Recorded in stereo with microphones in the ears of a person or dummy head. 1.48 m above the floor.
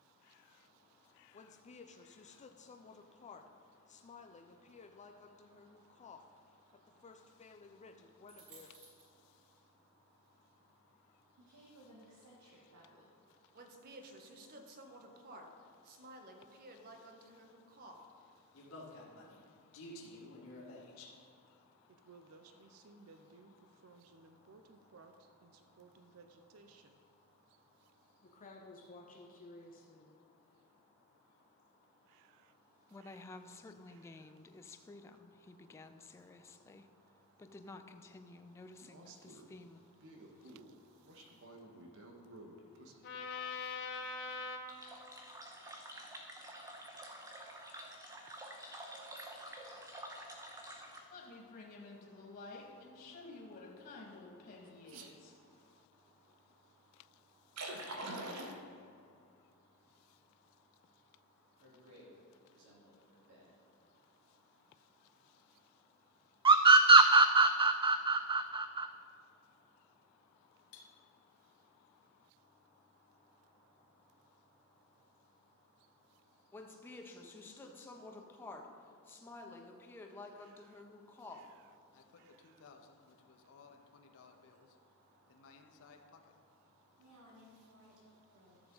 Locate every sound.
1.3 s a woman speaking: 35° left (ahead or behind), 0.6 m
8.3 s a dropped coin: 45° right (ahead or behind), 4 m
11.4 s a woman speaking: 75° right (ahead or behind), 1.6 m
13.6 s a woman speaking: 50° right (ahead or behind), 1.4 m
18.5 s a man speaking: 75° left (ahead or behind), 2.5 m
21.9 s a woman speaking: 70° right (ahead or behind), 0.5 m
28.2 s a woman speaking: 40° left (ahead or behind), 1.1 m
32.9 s a woman speaking: 15° left (ahead or behind), 0.6 m
38.8 s a man speaking: 65° right (ahead or behind), 1.5 m
43.0 s a trumpet: 60° left (ahead or behind), 1.4 m
44.7 s a running tap: 15° right (ahead or behind), 0.7 m
51.1 s a woman speaking: 45° left (ahead or behind), 2 m
54.6 s a sneeze: 70° right (ahead or behind), 1.3 m
57.6 s a splash: 80° right, 1.2 m
61.6 s a man speaking: 75° right (ahead or behind), 4 m
66.5 s a scream: 20° right (ahead or behind), 0.6 m
70.7 s cutlery clinking: 70° left (ahead or behind), 1.6 m
76.5 s a woman speaking: 10° left (ahead or behind), 1.2 m
81.9 s a man speaking: 70° left (ahead or behind), 1.2 m
87.0 s a woman speaking: 65° right (ahead or behind), 3 m